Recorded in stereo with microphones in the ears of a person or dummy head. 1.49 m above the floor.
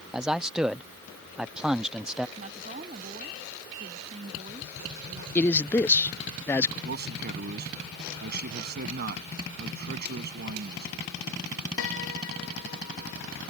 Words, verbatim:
As I stood, I plunged and stepped. It is this that has... Wilson Hedgerows, I should have said not, of treacherous wines.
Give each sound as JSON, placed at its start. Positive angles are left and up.
{"t": 0.1, "sound": "a man speaking", "side_deg": -5}
{"t": 2.4, "sound": "a woman speaking", "side_deg": -35}
{"t": 5.3, "sound": "a man speaking", "side_deg": 15}
{"t": 6.8, "sound": "a man speaking", "side_deg": -60}
{"t": 11.8, "sound": "a piano", "side_deg": 80}